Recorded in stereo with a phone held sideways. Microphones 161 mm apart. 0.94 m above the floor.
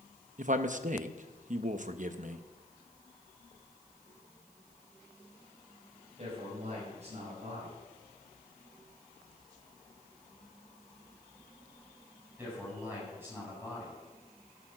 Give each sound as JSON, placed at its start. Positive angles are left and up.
{"t": 0.4, "sound": "a man speaking", "side_deg": -50, "distance_m": 0.8}
{"t": 6.2, "sound": "a man speaking", "side_deg": -45, "distance_m": 5.0}
{"t": 12.4, "sound": "a man speaking", "side_deg": -15, "distance_m": 7.5}